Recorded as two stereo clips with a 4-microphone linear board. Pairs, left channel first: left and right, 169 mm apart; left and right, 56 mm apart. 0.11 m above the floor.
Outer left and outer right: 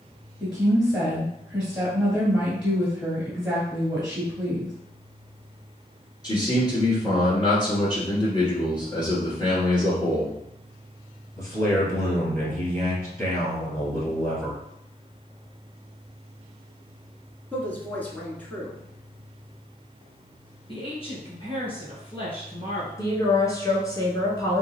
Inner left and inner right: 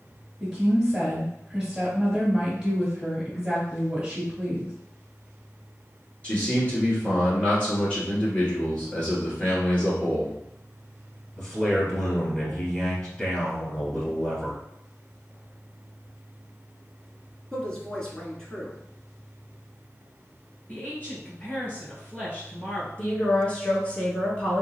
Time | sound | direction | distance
0.4 | a woman speaking | 5° right (ahead or behind) | 1.4 m
6.2 | a man speaking | 25° left (ahead or behind) | 1.9 m
11.4 | a man speaking | 15° left (ahead or behind) | 2.0 m
17.5 | a woman speaking | 10° left (ahead or behind) | 1.1 m
20.7 | a woman speaking | 35° left (ahead or behind) | 2.0 m
23.0 | a woman speaking | 20° left (ahead or behind) | 1.1 m